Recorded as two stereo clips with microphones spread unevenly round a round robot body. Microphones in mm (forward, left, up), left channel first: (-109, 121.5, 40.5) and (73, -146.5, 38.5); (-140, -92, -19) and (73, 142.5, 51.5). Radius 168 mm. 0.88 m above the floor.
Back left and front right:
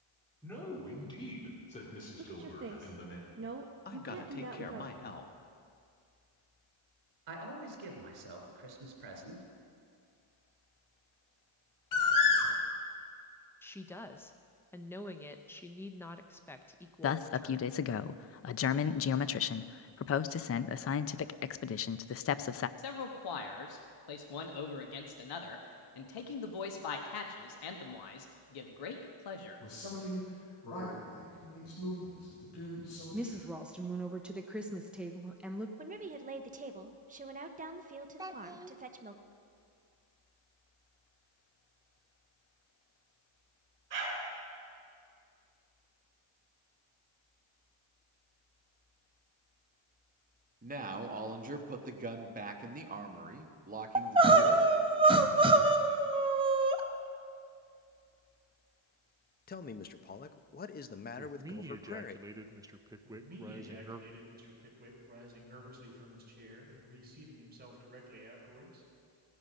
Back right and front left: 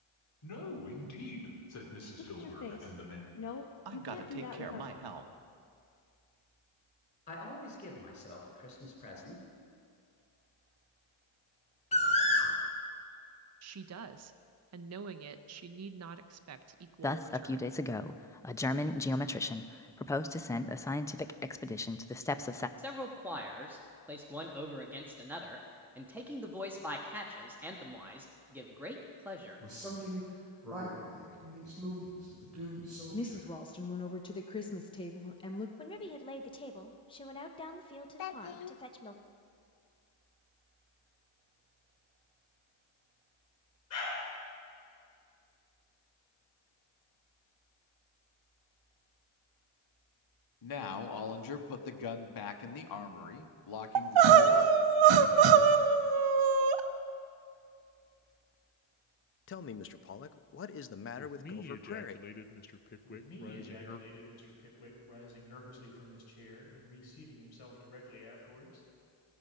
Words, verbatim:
"No, indeed," said Missus Look at your Goldberg face. vehemently. No, you I've got to can't do take that care with of our my health. I always give myself a Christmas present. She does, and knowing it, she need not expect equal Thus, a few days return. ago, a German geometrician proposed to send a scientific expedition to the steppes of Sa- Several choirs, placed one over against another, and taking the voice by hatches, anthem-wise, give great pleasure. Was Sunday right with making these movies and doing so Missus Ralston went over to the Christmas table and looked. When Ruby had laid the table, she went out down the field to the farm to fetch milk. Now Ollinger put the gun back in the armory, locking the door. Tell me, Mister Pollock, what is the matter "With with me," Gopher Prairie? ejaculated Mister With Pickwick, me, rising ejaculated nervously. Mister Pickwick, rising nervously from his chair and reseating himself directly afterwards.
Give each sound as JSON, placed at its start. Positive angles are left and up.
{"t": 0.4, "sound": "a man speaking", "azimuth_deg": -150, "distance_m": 3.0}
{"t": 2.2, "sound": "a woman speaking", "azimuth_deg": -110, "distance_m": 0.8}
{"t": 3.9, "sound": "a man speaking", "azimuth_deg": 65, "distance_m": 1.1}
{"t": 7.3, "sound": "a man speaking", "azimuth_deg": -65, "distance_m": 3.0}
{"t": 11.9, "sound": "a bird", "azimuth_deg": 155, "distance_m": 1.4}
{"t": 13.6, "sound": "a woman speaking", "azimuth_deg": 45, "distance_m": 0.6}
{"t": 17.0, "sound": "a man speaking", "azimuth_deg": 160, "distance_m": 0.5}
{"t": 22.8, "sound": "a man speaking", "azimuth_deg": 135, "distance_m": 1.1}
{"t": 29.6, "sound": "a man speaking", "azimuth_deg": 135, "distance_m": 3.5}
{"t": 33.1, "sound": "a woman speaking", "azimuth_deg": -140, "distance_m": 0.8}
{"t": 35.8, "sound": "a woman speaking", "azimuth_deg": -100, "distance_m": 0.9}
{"t": 38.2, "sound": "a child speaking", "azimuth_deg": -135, "distance_m": 0.6}
{"t": 43.9, "sound": "a dog barking", "azimuth_deg": -85, "distance_m": 4.5}
{"t": 50.6, "sound": "a man speaking", "azimuth_deg": -120, "distance_m": 1.1}
{"t": 54.0, "sound": "crying", "azimuth_deg": 20, "distance_m": 0.6}
{"t": 59.5, "sound": "a man speaking", "azimuth_deg": -175, "distance_m": 0.6}
{"t": 61.2, "sound": "a man speaking", "azimuth_deg": -130, "distance_m": 0.7}
{"t": 63.0, "sound": "a man speaking", "azimuth_deg": -120, "distance_m": 3.5}